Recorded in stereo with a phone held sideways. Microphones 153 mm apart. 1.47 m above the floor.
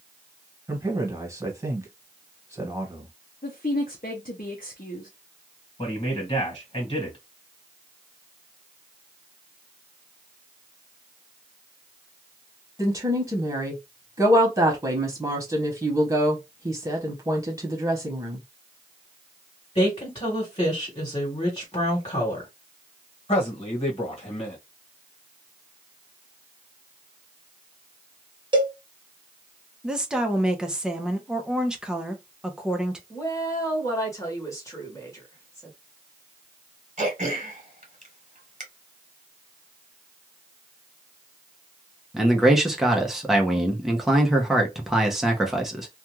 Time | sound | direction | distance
0.7 | a man speaking | 20° right (ahead or behind) | 1.4 m
3.4 | a woman speaking | 65° left (ahead or behind) | 0.6 m
5.8 | a man speaking | 40° left (ahead or behind) | 1.6 m
12.8 | a woman speaking | 25° right (ahead or behind) | 0.9 m
19.8 | a woman speaking | 45° left (ahead or behind) | 1.3 m
23.3 | a man speaking | 40° left (ahead or behind) | 1.5 m
28.5 | a cowbell | 30° right (ahead or behind) | 1.0 m
29.8 | a woman speaking | 5° right (ahead or behind) | 0.7 m
33.1 | a woman speaking | 20° left (ahead or behind) | 1.2 m
37.0 | throat clearing | 50° right (ahead or behind) | 1.1 m
42.1 | a man speaking | centre (ahead or behind) | 0.8 m